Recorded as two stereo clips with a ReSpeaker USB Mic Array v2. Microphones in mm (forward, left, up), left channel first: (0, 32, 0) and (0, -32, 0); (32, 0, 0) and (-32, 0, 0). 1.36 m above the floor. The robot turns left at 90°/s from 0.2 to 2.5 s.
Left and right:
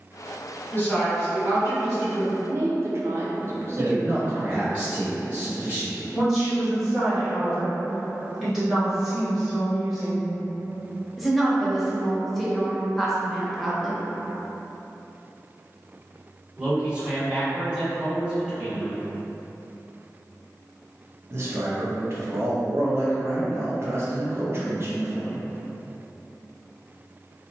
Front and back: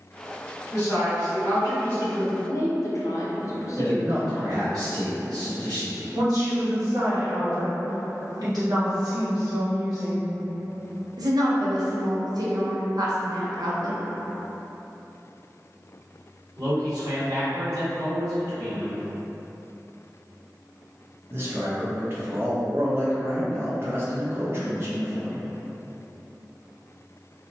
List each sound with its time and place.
0.7 s a woman speaking: 30° left, 1.8 m; by 2.3 s 115° right, 1.8 m
2.4 s a woman speaking: 35° right, 0.5 m; by 4.8 s 40° right, 0.5 m
3.8 s a man speaking: 155° right, 0.9 m
6.1 s a woman speaking: 175° right, 1.6 m
11.2 s a woman speaking: straight behind, 0.6 m
16.6 s a man speaking: 170° right, 1.4 m
21.3 s a man speaking: 135° right, 0.8 m